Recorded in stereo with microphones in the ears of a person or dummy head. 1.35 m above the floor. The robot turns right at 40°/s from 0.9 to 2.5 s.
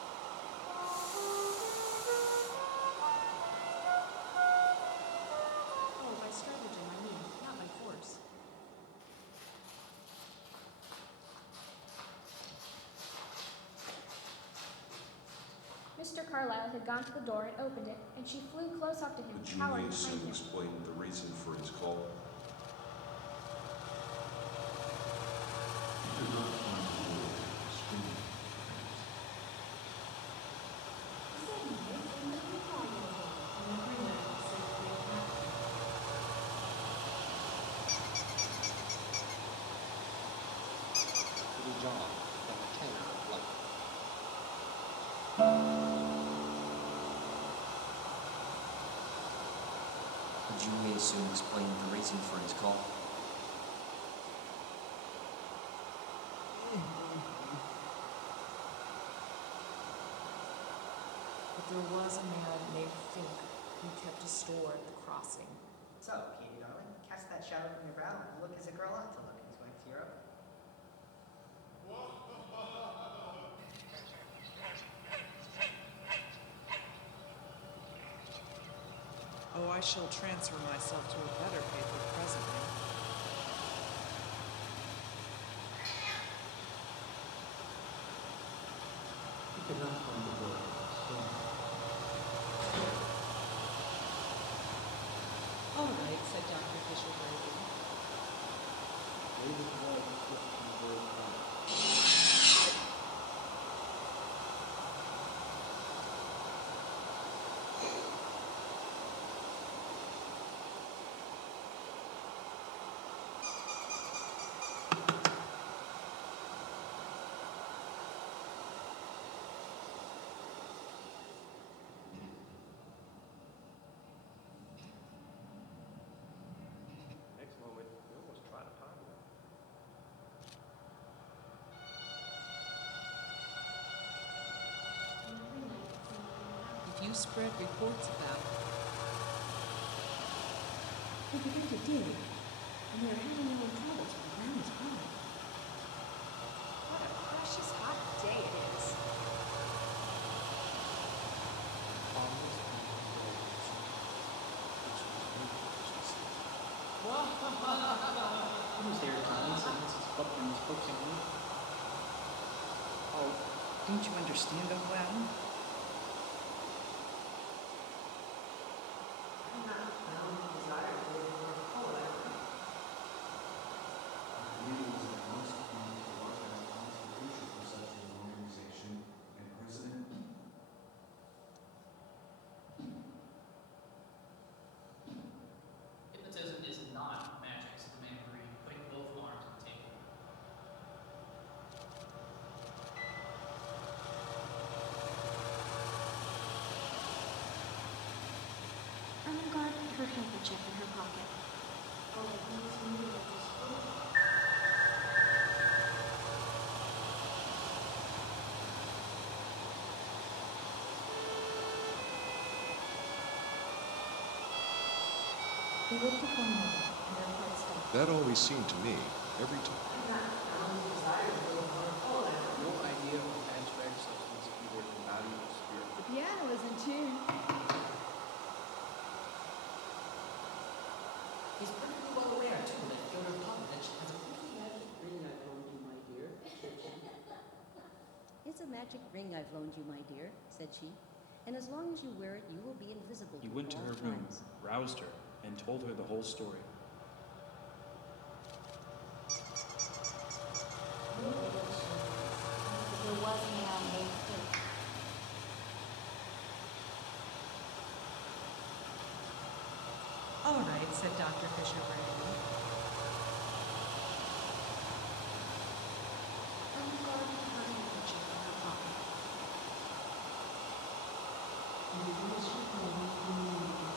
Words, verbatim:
Oh, by stratagem, I mean, not by force. Mister Carlyle had gone to the door and opened it, and she flew close up to him, towering behind him. Would you explain the reason for his call? He did not find the door extremely Suddenly, a little fire and the greener safely happened. Little John, the mechanic of life. Would you may soon explain the reason for his call? But there was a man named Fink who kept a store at the crossing. So, Katie, darling, cast that shadow from your brow and look as a girl ought to look who's going to Europe. Oh, I shall transfer myself to a better paper presently. He could not find the door. All right, said Doctor Fisher gravely. David Wall slipped from the door out. You spread reports about it. We began to dig, and we are having no troubles with the ground is hard. What a precious hot day it is. Who's there, Tommy? said Missus Buckner coaxingly. Oh, don't you understand them well? Hypnotism is not magic, said the man agreed, putting both arms on the table. Ermengarde put her handkerchief in her pocket. Oh, he was moving at this foot. They looked at one another, and their hearts stopped. That always seemed to me, every time. No idea of abstract substance either in body or spirit. The piano is in tune. He's perfectly well aware, too, that Fyodor Pavlovich has a pretty magic ring I've loaned you, my dear, said she. It's a magic ring I've loaned you, my dear, said she. And as long as you wear it, you will be invisible. He went to her room, roused her, and told her the whole story. There was a man named Fink. All right, said Doctor Fisher bravely. Ermengarde put her handkerchief in her pocket. And it was she told me you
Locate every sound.
0.7 s a flute: 155° right, 0.7 m; by 5.9 s 95° right, 0.7 m
6.0 s a woman speaking: 55° left (ahead or behind), 1.0 m
9.0 s footsteps: 50° left (ahead or behind), 2 m; by 15.9 s 70° left (ahead or behind), 6 m
16.0 s a woman speaking: 15° left (ahead or behind), 1.3 m
19.3 s a man speaking: 60° left (ahead or behind), 1.7 m
26.0 s a man speaking: 85° left, 3 m
31.3 s a woman speaking: 15° left (ahead or behind), 4 m
33.5 s a woman speaking: 40° left (ahead or behind), 3 m
37.9 s a squeak: 60° left (ahead or behind), 0.6 m
41.6 s a man speaking: 20° right (ahead or behind), 1.1 m
45.4 s a guitar: 20° right (ahead or behind), 1.2 m
50.5 s a man speaking: 85° right, 1.1 m
56.5 s laughter: 75° left (ahead or behind), 0.5 m
61.6 s a woman speaking: 65° right (ahead or behind), 1.0 m
66.0 s a man speaking: 85° left, 2.5 m
71.8 s laughter: 45° left (ahead or behind), 4 m
73.6 s a bird: 15° right (ahead or behind), 1.0 m
79.5 s a woman speaking: 50° left (ahead or behind), 0.9 m
85.7 s a cat meowing: 70° left (ahead or behind), 4 m
89.5 s a man speaking: 5° right (ahead or behind), 1.7 m
92.6 s a door slam: 25° left (ahead or behind), 5.5 m
95.8 s a woman speaking: 30° left (ahead or behind), 1.9 m
99.4 s a man speaking: 55° left (ahead or behind), 1.3 m
101.7 s a zipper: 25° left (ahead or behind), 1.1 m
107.7 s writing: 40° left (ahead or behind), 2.5 m
113.4 s a squeak: 10° right (ahead or behind), 3 m
114.9 s knocking: 90° right, 0.6 m
121.9 s a child speaking: 35° right (ahead or behind), 3 m
127.2 s a man speaking: 10° left (ahead or behind), 1.5 m
131.7 s a violin: 65° left (ahead or behind), 8 m
135.2 s a woman speaking: 15° left (ahead or behind), 7.5 m
136.9 s a woman speaking: 55° right (ahead or behind), 0.6 m
141.3 s a woman speaking: 60° left (ahead or behind), 0.8 m
146.9 s a woman speaking: 85° left, 1.3 m
152.1 s a man speaking: 80° left, 1.6 m
157.0 s laughter: 20° left (ahead or behind), 1.9 m
158.8 s a man speaking: 15° right (ahead or behind), 1.1 m
163.1 s a man speaking: 45° right (ahead or behind), 0.7 m
169.4 s a woman speaking: 70° left (ahead or behind), 5.5 m
174.3 s a man speaking: 30° left (ahead or behind), 5.5 m
180.1 s a whoosh: 25° left (ahead or behind), 5 m
186.1 s a man speaking: 65° left (ahead or behind), 6 m
193.0 s a microwave: 35° left (ahead or behind), 1.0 m
199.2 s a woman speaking: 5° right (ahead or behind), 2 m
202.1 s a woman speaking: 25° left (ahead or behind), 7 m
204.1 s an alarm: 55° left (ahead or behind), 7 m
211.1 s a violin: 55° right (ahead or behind), 0.6 m
215.9 s a woman speaking: 10° right (ahead or behind), 1.9 m
217.9 s a man speaking: 45° right (ahead or behind), 0.5 m
219.8 s a woman speaking: 55° left (ahead or behind), 6.5 m
222.6 s a man speaking: 20° right (ahead or behind), 2.5 m
226.0 s a woman speaking: 30° left (ahead or behind), 0.6 m
227.3 s knocking: 75° left (ahead or behind), 2.0 m
231.6 s a man speaking: 70° left (ahead or behind), 4.5 m
234.3 s a woman speaking: 20° right (ahead or behind), 1.2 m
236.4 s a giggle: 10° left (ahead or behind), 8 m
238.4 s a woman speaking: 15° left (ahead or behind), 0.6 m
243.4 s a man speaking: 40° left (ahead or behind), 1.3 m
249.3 s a squeak: 80° right, 0.9 m
251.1 s a woman speaking: 35° left (ahead or behind), 7 m
252.9 s a woman speaking: 10° right (ahead or behind), 1.1 m
254.5 s a clap: 30° right (ahead or behind), 3 m
260.4 s a woman speaking: 65° right (ahead or behind), 1.1 m
266.7 s a woman speaking: 50° left (ahead or behind), 4 m
271.9 s a woman speaking: 55° left (ahead or behind), 7.5 m